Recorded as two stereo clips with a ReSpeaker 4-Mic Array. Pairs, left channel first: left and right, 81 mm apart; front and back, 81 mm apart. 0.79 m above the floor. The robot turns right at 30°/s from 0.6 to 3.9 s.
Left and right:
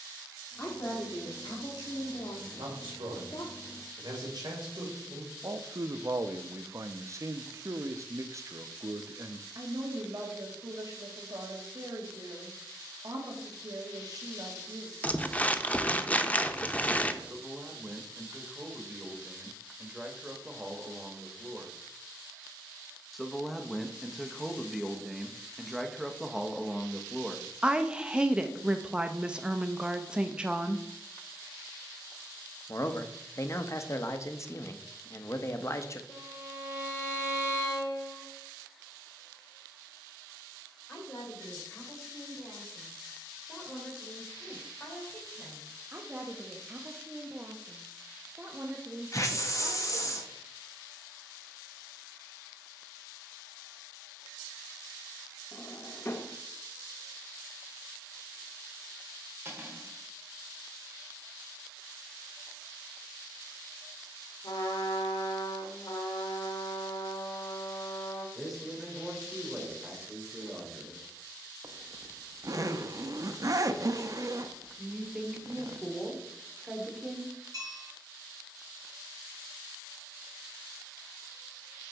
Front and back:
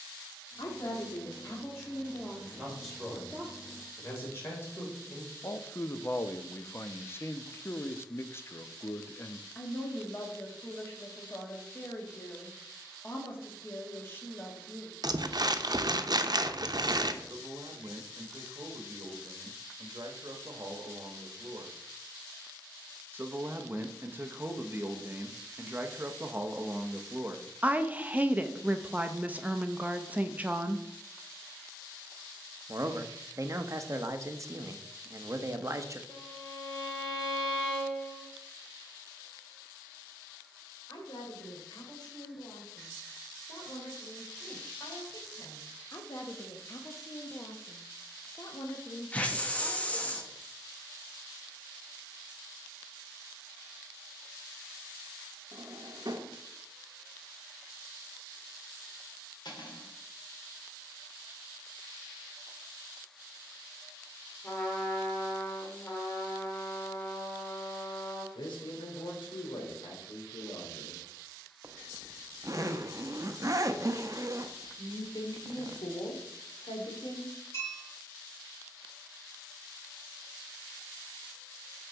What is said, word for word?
I'd rather do an apple tree in bloom. Not destroyed. Why? It has a chance to All through the volume, we find the same curious mixture of good and I know you love your foolish little daughter very dearly, almost as dearly as she loves you. So the lad went and took hold of the old dame and dragged her up the hall along the floor. So the lad went and took hold of the old dame and dragged her up the hall along the floor. I hate it, replied Miss Ermengarde Saint John. Moreover, they now passed their lives in stealing, and were they obliged to... I'd rather do an apple tree in blossom. That one is green pink. I like pink pen. I'd rather do an apple tree in blossom. That one is green pink. This isn't going too late, actually, theologically. Do you think me a fool? Said the king.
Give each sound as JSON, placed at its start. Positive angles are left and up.
{"t": 0.6, "sound": "a woman speaking", "azimuth_deg": 25, "distance_m": 1.6}
{"t": 2.4, "sound": "a man speaking", "azimuth_deg": -100, "distance_m": 3.0}
{"t": 5.4, "sound": "a man speaking", "azimuth_deg": -50, "distance_m": 0.6}
{"t": 9.6, "sound": "a woman speaking", "azimuth_deg": -60, "distance_m": 1.6}
{"t": 15.0, "sound": "crumpling", "azimuth_deg": 160, "distance_m": 0.5}
{"t": 17.2, "sound": "a man speaking", "azimuth_deg": -160, "distance_m": 1.1}
{"t": 23.1, "sound": "a man speaking", "azimuth_deg": 180, "distance_m": 0.7}
{"t": 27.6, "sound": "a woman speaking", "azimuth_deg": -150, "distance_m": 0.6}
{"t": 32.7, "sound": "a man speaking", "azimuth_deg": 135, "distance_m": 0.7}
{"t": 36.1, "sound": "a violin", "azimuth_deg": 90, "distance_m": 4.0}
{"t": 40.9, "sound": "a woman speaking", "azimuth_deg": 35, "distance_m": 2.5}
{"t": 45.9, "sound": "a woman speaking", "azimuth_deg": -30, "distance_m": 0.8}
{"t": 49.1, "sound": "a hiss", "azimuth_deg": 65, "distance_m": 1.0}
{"t": 55.5, "sound": "a drawer", "azimuth_deg": 150, "distance_m": 0.7}
{"t": 59.5, "sound": "cutlery clinking", "azimuth_deg": -30, "distance_m": 1.8}
{"t": 64.4, "sound": "a trumpet", "azimuth_deg": 65, "distance_m": 1.4}
{"t": 68.3, "sound": "a man speaking", "azimuth_deg": 0, "distance_m": 2.5}
{"t": 71.6, "sound": "a zipper", "azimuth_deg": -135, "distance_m": 0.6}
{"t": 74.8, "sound": "a woman speaking", "azimuth_deg": -15, "distance_m": 1.9}
{"t": 77.5, "sound": "a bell", "azimuth_deg": -50, "distance_m": 3.0}